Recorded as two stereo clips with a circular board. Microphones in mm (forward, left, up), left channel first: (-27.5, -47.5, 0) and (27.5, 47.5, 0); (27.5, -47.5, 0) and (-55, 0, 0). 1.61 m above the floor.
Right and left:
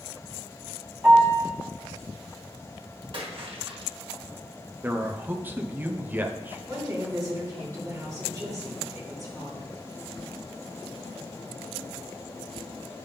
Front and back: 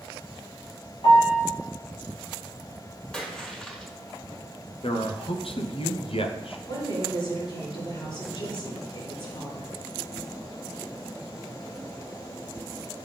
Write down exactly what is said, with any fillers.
There are hopes of you yet. One day a visitor came to the house of Jesse, David's father.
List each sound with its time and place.
1.0 s a piano: 15° right, 3.5 m
3.1 s a splash: 50° left, 1.8 m
4.8 s a man speaking: 15° right, 0.8 m
6.7 s a woman speaking: straight ahead, 4 m